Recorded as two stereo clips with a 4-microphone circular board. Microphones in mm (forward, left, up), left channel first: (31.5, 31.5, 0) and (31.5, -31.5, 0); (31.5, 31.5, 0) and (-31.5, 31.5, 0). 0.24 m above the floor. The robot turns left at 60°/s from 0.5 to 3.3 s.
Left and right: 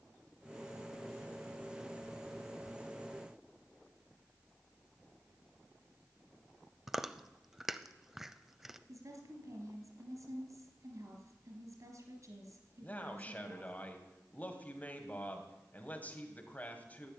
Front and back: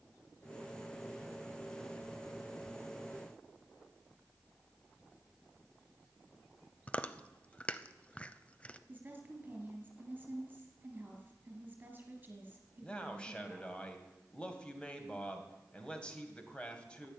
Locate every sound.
6.9 s chewing: 15° right, 0.5 m
8.9 s a woman speaking: 115° right, 3.5 m
12.8 s a man speaking: 55° left, 1.7 m